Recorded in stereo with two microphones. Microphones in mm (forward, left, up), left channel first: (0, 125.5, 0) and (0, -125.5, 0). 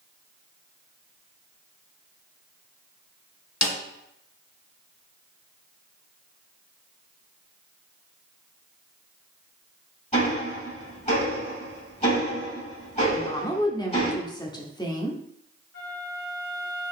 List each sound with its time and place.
3.6 s a snare drum: 85° left, 0.9 m
10.1 s ticking: 25° left (ahead or behind), 2.5 m
13.1 s a woman speaking: 15° left (ahead or behind), 0.7 m
15.7 s a flute: 60° left (ahead or behind), 1.3 m